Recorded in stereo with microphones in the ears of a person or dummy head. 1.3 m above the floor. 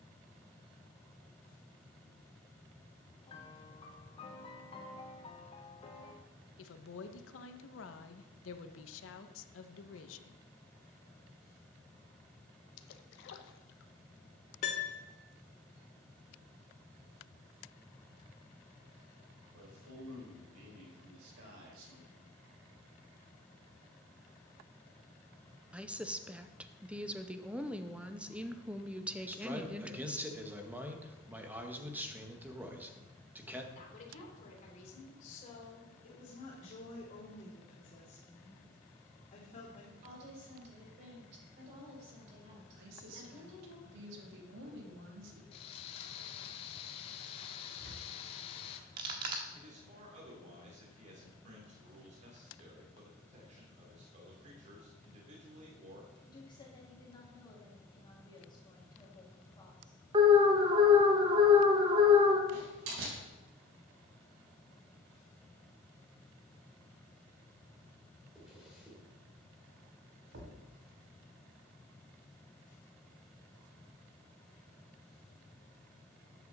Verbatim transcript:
If a boy declined to ride, there would be shouts of derision. I suspect these are the only ones in whom you take Spread any interest. Against it as I might, my eyes would strain at the horizon. To catch that would account for it, I reasoned. So it was not joy only that possessed me. I felt like Alde scented faint and olive scented light. I suspect these are the only ones. It is far otherwise if he has infringed rules necessary for the protection of his fellow creatures, individually or. The Duke said that he did not know of anything on wheels going to a Holden Fox.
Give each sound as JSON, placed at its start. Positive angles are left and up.
{"t": 3.3, "sound": "a piano", "side_deg": 35, "distance_m": 1.2}
{"t": 6.6, "sound": "a woman speaking", "side_deg": 80, "distance_m": 1.1}
{"t": 12.8, "sound": "a splash", "side_deg": 70, "distance_m": 1.0}
{"t": 14.6, "sound": "a piano", "side_deg": 40, "distance_m": 1.1}
{"t": 19.5, "sound": "a man speaking", "side_deg": -80, "distance_m": 4.5}
{"t": 25.7, "sound": "a woman speaking", "side_deg": -5, "distance_m": 0.7}
{"t": 29.3, "sound": "a man speaking", "side_deg": -10, "distance_m": 1.5}
{"t": 33.7, "sound": "a woman speaking", "side_deg": 40, "distance_m": 3.5}
{"t": 36.0, "sound": "a woman speaking", "side_deg": 40, "distance_m": 3.0}
{"t": 40.0, "sound": "a woman speaking", "side_deg": -45, "distance_m": 6.0}
{"t": 42.8, "sound": "a woman speaking", "side_deg": -70, "distance_m": 3.0}
{"t": 45.5, "sound": "sawing", "side_deg": 35, "distance_m": 1.3}
{"t": 47.8, "sound": "ticking", "side_deg": -30, "distance_m": 1.0}
{"t": 49.5, "sound": "a man speaking", "side_deg": -35, "distance_m": 3.0}
{"t": 56.2, "sound": "a woman speaking", "side_deg": 25, "distance_m": 2.5}
{"t": 60.1, "sound": "an alarm", "side_deg": -20, "distance_m": 1.1}
{"t": 62.5, "sound": "a door slam", "side_deg": -85, "distance_m": 4.5}
{"t": 68.3, "sound": "a zipper", "side_deg": -5, "distance_m": 4.0}
{"t": 70.3, "sound": "a thud", "side_deg": -70, "distance_m": 2.5}